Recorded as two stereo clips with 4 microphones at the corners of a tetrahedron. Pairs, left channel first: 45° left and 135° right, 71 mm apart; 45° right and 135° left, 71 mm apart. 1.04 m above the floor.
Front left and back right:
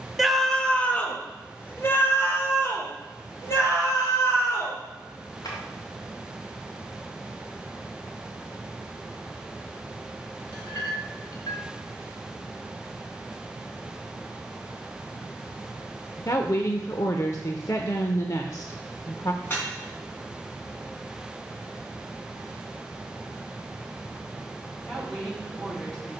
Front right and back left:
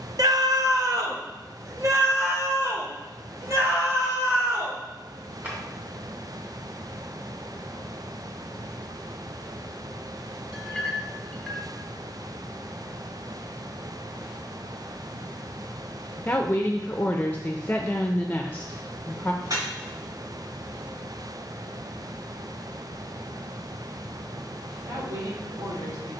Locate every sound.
0.2 s a scream: 135° left, 0.8 m; by 4.8 s 90° left, 3.5 m
5.4 s a drawer: 70° left, 2.5 m
10.5 s a clink: 40° left, 1.4 m
16.2 s a woman speaking: 15° left, 0.5 m
19.4 s dripping: 105° left, 3.5 m
24.8 s a woman speaking: 135° left, 3 m